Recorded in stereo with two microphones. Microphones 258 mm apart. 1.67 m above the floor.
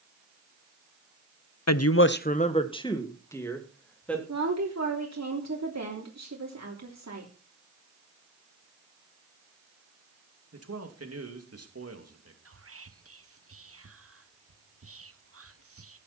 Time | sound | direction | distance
1.7 | a woman speaking | 75° left (ahead or behind) | 0.7 m
4.3 | a woman speaking | 70° right (ahead or behind) | 3 m
10.5 | a man speaking | 60° right (ahead or behind) | 2.5 m
12.4 | whispering | 55° right (ahead or behind) | 1.3 m